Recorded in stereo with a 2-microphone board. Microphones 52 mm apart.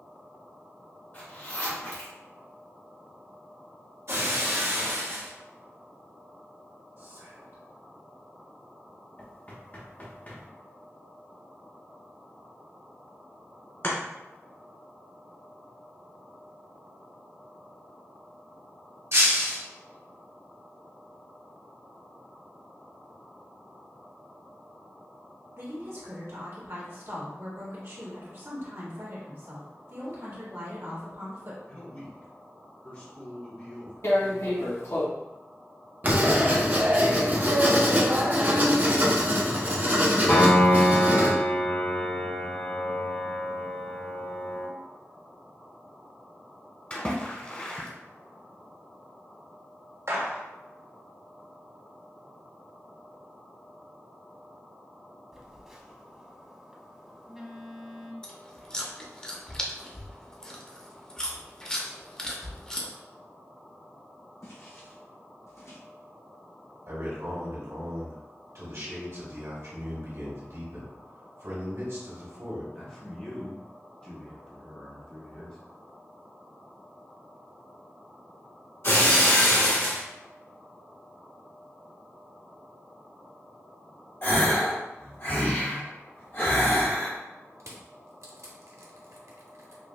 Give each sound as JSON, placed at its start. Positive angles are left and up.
{"t": 1.1, "sound": "a zipper", "side_deg": 40, "distance_m": 1.6}
{"t": 4.1, "sound": "breaking glass", "side_deg": -55, "distance_m": 1.2}
{"t": 7.0, "sound": "whispering", "side_deg": -45, "distance_m": 1.6}
{"t": 9.2, "sound": "knocking", "side_deg": 35, "distance_m": 0.8}
{"t": 13.8, "sound": "chopping", "side_deg": 50, "distance_m": 1.4}
{"t": 19.1, "sound": "breaking glass", "side_deg": -60, "distance_m": 0.8}
{"t": 25.6, "sound": "a woman speaking", "side_deg": -55, "distance_m": 1.6}
{"t": 31.7, "sound": "a man speaking", "side_deg": 30, "distance_m": 1.4}
{"t": 34.0, "sound": "tearing paper", "side_deg": 65, "distance_m": 1.1}
{"t": 36.0, "sound": "writing", "side_deg": -35, "distance_m": 0.9}
{"t": 40.3, "sound": "a piano", "side_deg": 40, "distance_m": 1.5}
{"t": 46.9, "sound": "a splash", "side_deg": 25, "distance_m": 0.9}
{"t": 50.1, "sound": "a gunshot", "side_deg": -65, "distance_m": 1.0}
{"t": 55.3, "sound": "a phone buzzing", "side_deg": -5, "distance_m": 0.6}
{"t": 58.2, "sound": "chewing", "side_deg": 15, "distance_m": 0.6}
{"t": 64.4, "sound": "footsteps", "side_deg": 70, "distance_m": 1.9}
{"t": 66.9, "sound": "a man speaking", "side_deg": -65, "distance_m": 2.0}
{"t": 72.7, "sound": "a man speaking", "side_deg": 20, "distance_m": 1.0}
{"t": 78.8, "sound": "breaking glass", "side_deg": 55, "distance_m": 1.6}
{"t": 84.2, "sound": "a gasp", "side_deg": 45, "distance_m": 1.5}
{"t": 87.6, "sound": "crushing", "side_deg": -80, "distance_m": 0.7}